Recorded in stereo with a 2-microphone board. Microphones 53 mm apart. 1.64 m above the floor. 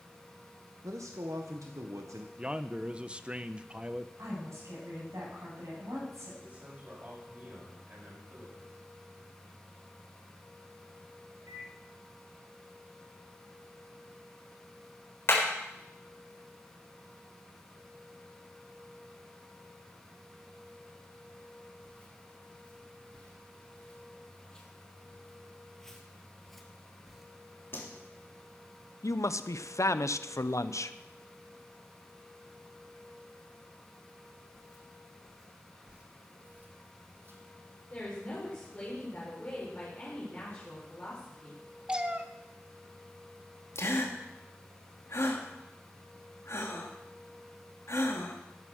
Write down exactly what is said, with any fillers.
Let us go off into the woods and... Yonder is a strange pilot. I must get rid of that carpet at once. The stones were all clean and unclean. You must be famished for lunch. There is no explaining that away by any natural philosophy.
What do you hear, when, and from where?
0.8 s a man speaking: 85° right, 1.4 m
2.4 s a man speaking: 20° right (ahead or behind), 0.7 m
4.2 s a woman speaking: 80° right, 9.5 m
6.4 s a man speaking: 35° right (ahead or behind), 7.5 m
11.5 s a microwave: 80° right, 5.5 m
15.3 s hammering: 50° left (ahead or behind), 4 m
21.8 s footsteps: 20° left (ahead or behind), 5.5 m; by 27.3 s 5° right (ahead or behind), 1.8 m
27.7 s a whoosh: 45° left (ahead or behind), 3 m
29.0 s a man speaking: 75° left (ahead or behind), 0.8 m
34.5 s footsteps: 5° left (ahead or behind), 4.5 m; by 37.4 s 55° right (ahead or behind), 2.5 m
37.9 s a woman speaking: 30° left (ahead or behind), 5.5 m
41.9 s a cat meowing: 20° right (ahead or behind), 1.0 m
43.8 s a gasp: 60° left (ahead or behind), 2 m